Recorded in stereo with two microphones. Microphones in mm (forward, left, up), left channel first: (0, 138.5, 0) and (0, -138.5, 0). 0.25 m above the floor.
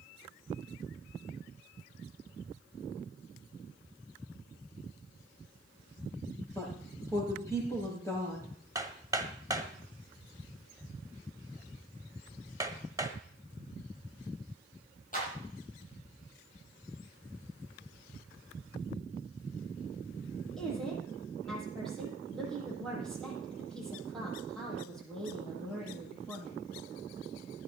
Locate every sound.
6.5 s a woman speaking: 10° left (ahead or behind), 8.5 m
8.8 s hammering: 15° right (ahead or behind), 1.2 m
15.1 s a clap: 30° left (ahead or behind), 7 m
20.6 s a woman speaking: centre (ahead or behind), 7.5 m